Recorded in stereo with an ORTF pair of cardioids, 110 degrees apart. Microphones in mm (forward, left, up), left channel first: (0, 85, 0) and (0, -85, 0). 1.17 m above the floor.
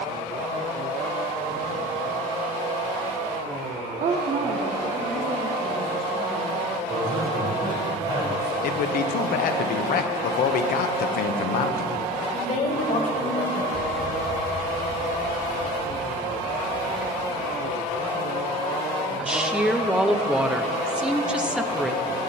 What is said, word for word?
It would be too bad to be wrecked before we got to Phantom Mountain. A sheer wall of water seemed to separate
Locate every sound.
4.0 s a woman speaking: 50° right, 0.6 m; by 6.6 s 40° right, 3 m
6.9 s a man speaking: 40° right, 3 m
8.6 s a man speaking: 65° left, 0.8 m
12.3 s a woman speaking: 45° left, 1.8 m
13.7 s an explosion: 10° right, 1.4 m
19.2 s a woman speaking: 5° right, 0.6 m